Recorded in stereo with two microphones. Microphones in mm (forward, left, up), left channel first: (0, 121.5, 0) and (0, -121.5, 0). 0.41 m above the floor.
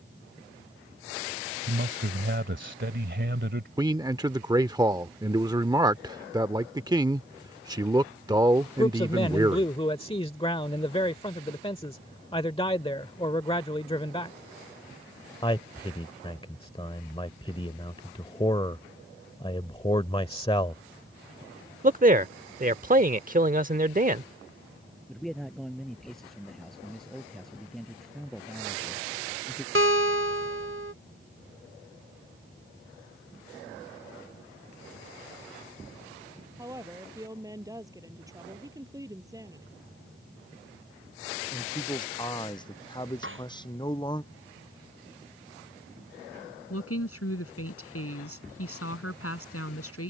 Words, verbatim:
He must have had a steady hand at it. The Queen entered the great hall, and it was remarked that, like the king, she looked dull and even weary. Groups of men in blue who had seized ground in the very front of the defenses either died there or were gradually driven back. I pitied Frankenstein. My pity amounted to horror. I abhorred myself. Look there! They are playing at killing us in their den. But we had not gone many paces from the house when Miss Oldcastle began to tremble violently. However, if the old man does get into trouble, he can plead insanity. In people's eyes, the cabbage question no longer... Looking through the faint haze, he saw her pass down the straight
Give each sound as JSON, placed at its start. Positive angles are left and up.
{"t": 1.7, "sound": "a man speaking", "side_deg": -45}
{"t": 3.8, "sound": "a man speaking", "side_deg": -15}
{"t": 8.8, "sound": "a man speaking", "side_deg": 20}
{"t": 15.4, "sound": "a man speaking", "side_deg": 20}
{"t": 21.8, "sound": "a man speaking", "side_deg": -35}
{"t": 25.1, "sound": "a man speaking", "side_deg": 0}
{"t": 29.8, "sound": "a guitar", "side_deg": -50}
{"t": 36.6, "sound": "a woman speaking", "side_deg": -15}
{"t": 41.5, "sound": "a man speaking", "side_deg": 15}
{"t": 43.2, "sound": "a snare drum", "side_deg": -50}
{"t": 46.7, "sound": "a woman speaking", "side_deg": 65}